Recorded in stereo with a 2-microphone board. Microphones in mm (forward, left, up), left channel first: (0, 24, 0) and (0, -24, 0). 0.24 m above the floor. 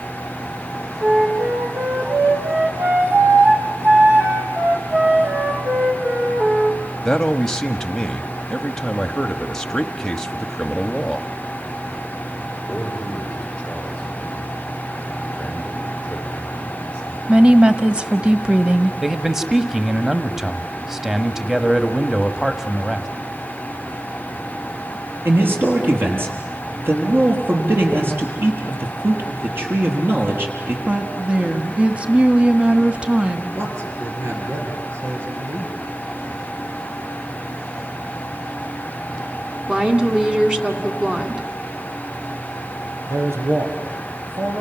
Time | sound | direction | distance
1.0 | a flute | 55° right (ahead or behind) | 3.5 m
7.0 | a man speaking | 10° left (ahead or behind) | 1.0 m
12.7 | a man speaking | 15° left (ahead or behind) | 8 m
17.3 | a woman speaking | 20° right (ahead or behind) | 1.1 m
19.0 | a man speaking | 10° right (ahead or behind) | 1.4 m
25.2 | a man speaking | 50° right (ahead or behind) | 5.5 m
30.9 | a woman speaking | 25° right (ahead or behind) | 1.5 m
33.5 | a man speaking | 75° right (ahead or behind) | 5 m
39.7 | a woman speaking | 20° right (ahead or behind) | 2 m
43.1 | a man speaking | 70° right (ahead or behind) | 4.5 m